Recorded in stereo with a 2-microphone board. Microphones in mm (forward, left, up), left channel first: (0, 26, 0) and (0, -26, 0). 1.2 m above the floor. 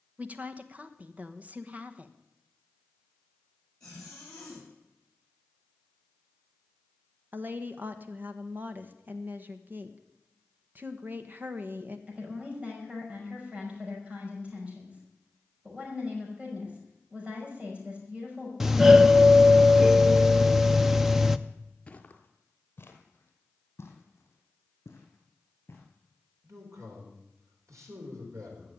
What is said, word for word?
We try to copy those who have it. A lady ought to have a modest and measured gait. Too great hurry it I could only thank her and her friend for their kind intentions. But what in the name of goodness was I to say to this beautiful woman? Do come. The sooner the better.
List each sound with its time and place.
0.2 s a woman speaking: 25° right (ahead or behind), 1.1 m
3.8 s a zipper: 15° left (ahead or behind), 8 m
7.3 s a woman speaking: 35° right (ahead or behind), 1.2 m
12.1 s a woman speaking: 25° right (ahead or behind), 5 m
18.6 s a doorbell: 10° right (ahead or behind), 0.5 m
21.9 s footsteps: 25° left (ahead or behind), 1.3 m; by 25.8 s 55° left (ahead or behind), 5.5 m
26.4 s a man speaking: 80° right, 4.5 m